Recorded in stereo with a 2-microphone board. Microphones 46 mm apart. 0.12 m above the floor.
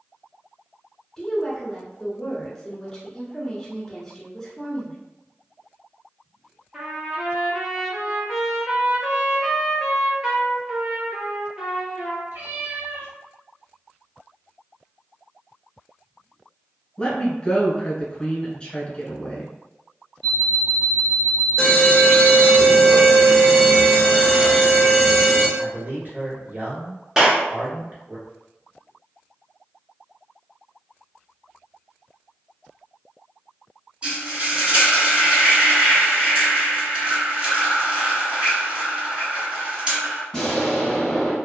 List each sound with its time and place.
1.2 s a woman speaking: 10° left (ahead or behind), 1.1 m
6.7 s a trumpet: 15° right (ahead or behind), 1.1 m
12.3 s a cat meowing: 55° right (ahead or behind), 1.0 m
17.0 s a woman speaking: 25° left (ahead or behind), 1.2 m
20.2 s an alarm clock: 5° left (ahead or behind), 0.6 m
21.6 s an alarm: 20° left (ahead or behind), 1.0 m
25.6 s a man speaking: 45° right (ahead or behind), 1.5 m
27.2 s a clap: 10° right (ahead or behind), 1.1 m
34.0 s frying: 25° right (ahead or behind), 1.8 m
40.3 s an explosion: 5° left (ahead or behind), 1.7 m